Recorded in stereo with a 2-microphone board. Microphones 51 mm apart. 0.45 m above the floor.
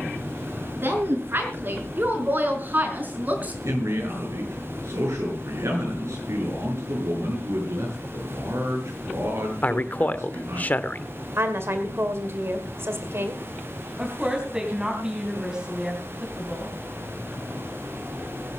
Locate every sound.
0.8 s a woman speaking: 45° right (ahead or behind), 4.5 m; by 3.5 s 35° right (ahead or behind), 4 m
3.6 s a man speaking: 70° right (ahead or behind), 7.5 m
9.6 s a man speaking: 30° left (ahead or behind), 0.9 m
11.4 s a woman speaking: 55° right (ahead or behind), 1.9 m
14.0 s a woman speaking: 15° right (ahead or behind), 3 m